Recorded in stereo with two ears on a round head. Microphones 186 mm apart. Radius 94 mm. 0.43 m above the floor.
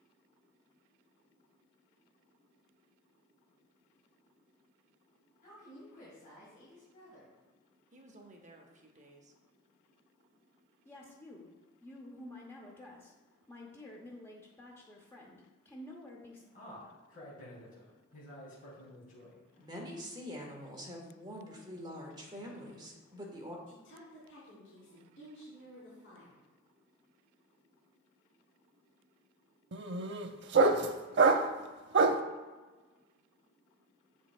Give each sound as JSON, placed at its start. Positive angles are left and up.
{"t": 5.4, "sound": "a woman speaking", "side_deg": 40, "distance_m": 2.5}
{"t": 7.9, "sound": "a woman speaking", "side_deg": -35, "distance_m": 0.9}
{"t": 10.8, "sound": "a woman speaking", "side_deg": 10, "distance_m": 0.8}
{"t": 16.5, "sound": "a man speaking", "side_deg": 45, "distance_m": 3.5}
{"t": 19.6, "sound": "a woman speaking", "side_deg": -20, "distance_m": 1.4}
{"t": 23.7, "sound": "a woman speaking", "side_deg": 65, "distance_m": 3.5}
{"t": 29.7, "sound": "a dog barking", "side_deg": -55, "distance_m": 0.5}